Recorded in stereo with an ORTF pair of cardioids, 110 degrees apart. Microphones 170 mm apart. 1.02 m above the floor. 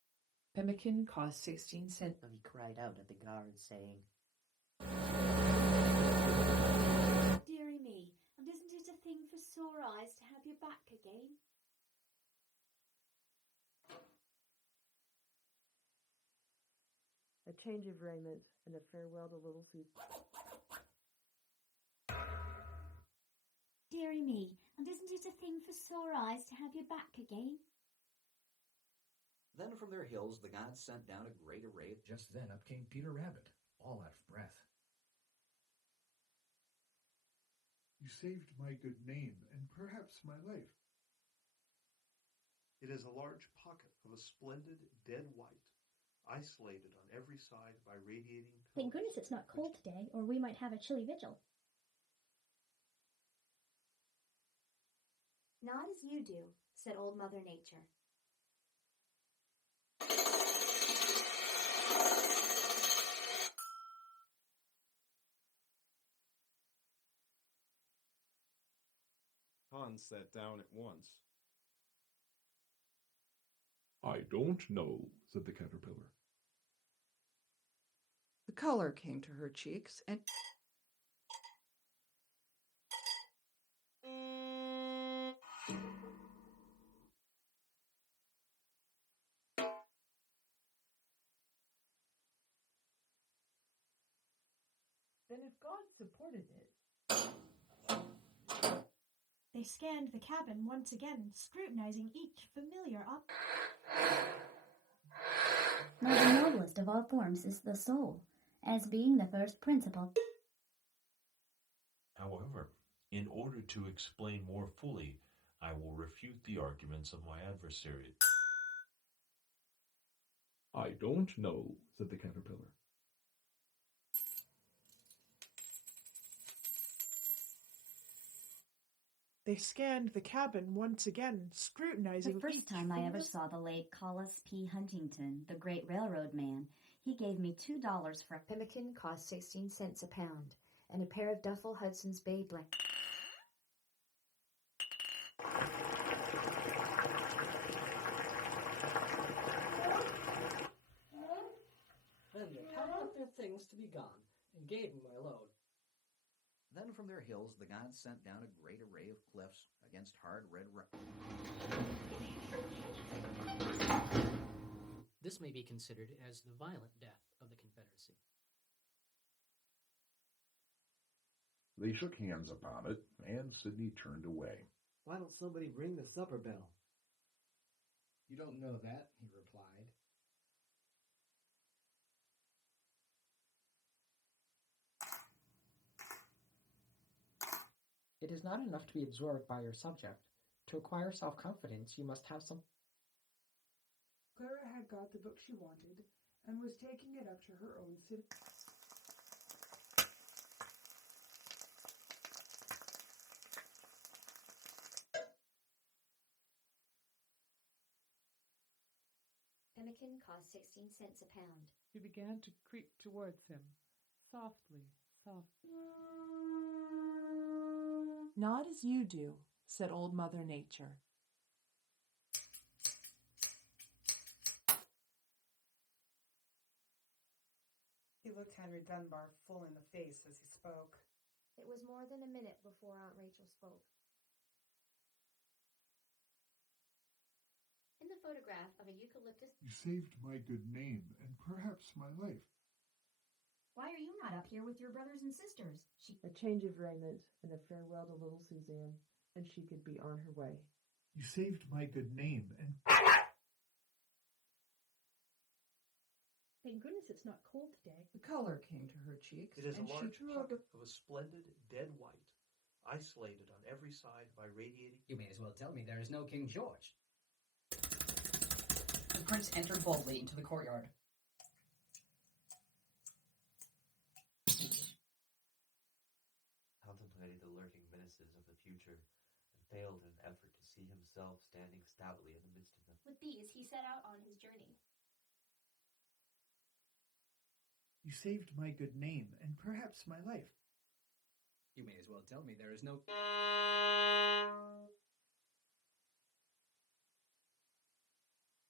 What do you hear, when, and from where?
0.6 s a woman speaking: 25° right, 0.7 m; by 2.1 s 60° right, 1.3 m
2.2 s a man speaking: 25° right, 0.8 m
4.8 s a rattle: 30° right, 1.0 m
7.5 s a woman speaking: 40° right, 1.1 m
13.8 s a microwave: 65° left, 1.1 m
17.5 s a woman speaking: 10° left, 0.5 m
19.9 s a zipper: 30° right, 1.1 m
22.1 s a thud: 65° left, 1.5 m
23.9 s a woman speaking: 45° left, 1.3 m
29.5 s a man speaking: 35° right, 1.0 m
32.0 s a man speaking: 70° right, 1.1 m
38.0 s a man speaking: 70° left, 1.3 m
42.8 s a man speaking: 55° left, 1.1 m
48.8 s a woman speaking: 25° right, 0.6 m
55.6 s a woman speaking: 60° left, 1.2 m
60.0 s hammering: 70° left, 1.4 m
63.6 s a bell: 15° right, 0.6 m
69.7 s a man speaking: 50° left, 0.5 m
74.0 s a man speaking: 60° right, 0.5 m
78.5 s a woman speaking: straight ahead, 0.5 m
80.3 s cutlery clinking: 45° right, 0.9 m
84.0 s a violin: 20° right, 1.0 m
85.4 s dishes clattering: 60° left, 0.7 m
89.6 s a snare drum: 65° left, 1.2 m
95.3 s a woman speaking: 10° left, 1.0 m
97.1 s a rattle: 30° right, 0.5 m
99.5 s a woman speaking: 45° right, 1.5 m
103.3 s breathing: 60° right, 0.8 m
106.0 s a woman speaking: 20° right, 1.1 m
110.2 s a cowbell: 40° right, 0.5 m
112.2 s a man speaking: 35° right, 1.2 m
118.2 s a bell: 70° left, 0.5 m
120.7 s a man speaking: 45° left, 0.6 m
124.1 s a dropped coin: 60° right, 1.1 m
129.5 s a woman speaking: 50° right, 0.5 m
132.2 s a woman speaking: 10° right, 1.1 m
138.5 s a woman speaking: 20° left, 0.9 m
142.7 s a clink: 55° left, 0.9 m
145.4 s boiling: 50° left, 0.8 m
149.7 s a child speaking: 65° left, 1.7 m
152.3 s a man speaking: 55° left, 1.3 m
156.7 s a man speaking: 65° left, 0.7 m
160.9 s a sliding door: 5° right, 0.6 m
165.2 s a man speaking: 5° right, 0.8 m
171.8 s a man speaking: 10° left, 0.6 m
175.1 s a man speaking: 30° right, 0.9 m
178.3 s a man speaking: 60° left, 1.8 m
185.0 s a camera shutter: 20° left, 0.8 m
188.2 s a man speaking: 30° left, 0.6 m
194.4 s a woman speaking: 55° left, 1.7 m
198.3 s frying: 20° right, 0.6 m
205.1 s a cowbell: 60° left, 1.6 m
209.8 s a woman speaking: 60° left, 1.3 m
211.9 s a woman speaking: 10° right, 0.6 m
215.6 s a clunk: 40° left, 1.2 m
218.4 s a woman speaking: 30° right, 0.6 m
222.3 s scissors: 60° left, 1.7 m
224.7 s a pop: 60° right, 0.5 m
228.2 s a woman speaking: 65° left, 1.6 m
231.6 s a woman speaking: 20° right, 1.0 m
238.0 s a woman speaking: 70° left, 1.5 m
239.6 s a man speaking: 45° right, 1.5 m
243.8 s a woman speaking: 60° right, 1.2 m
246.2 s a woman speaking: 40° right, 0.6 m
251.2 s a man speaking: 50° right, 1.4 m
252.9 s a dog barking: 60° left, 1.7 m
256.6 s a woman speaking: 65° right, 0.6 m
258.1 s a woman speaking: 65° right, 1.2 m
259.6 s a man speaking: 40° right, 1.2 m
265.1 s a man speaking: 70° left, 1.7 m
267.7 s typing on a keyboard: 35° right, 0.9 m
269.1 s a man speaking: 35° right, 1.3 m
271.4 s dripping: 60° left, 0.8 m
274.5 s a clunk: 30° right, 0.6 m
276.8 s a man speaking: 70° left, 1.6 m
283.1 s a woman speaking: 55° right, 1.3 m
288.0 s a man speaking: 55° right, 1.0 m
291.8 s a man speaking: 65° right, 0.8 m
293.1 s a violin: 45° left, 0.7 m